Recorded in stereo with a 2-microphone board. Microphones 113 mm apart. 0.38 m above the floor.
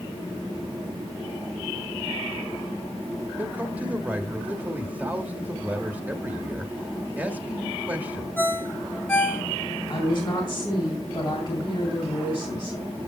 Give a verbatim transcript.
He'll come to the writer literally thousands of letters every year, asking questions. I was not seen, but I can hear their voices.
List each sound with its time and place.
3.4 s a man speaking: 15° right (ahead or behind), 1.2 m
8.4 s a ringtone: 20° left (ahead or behind), 1.0 m
9.9 s a woman speaking: 45° left (ahead or behind), 2.5 m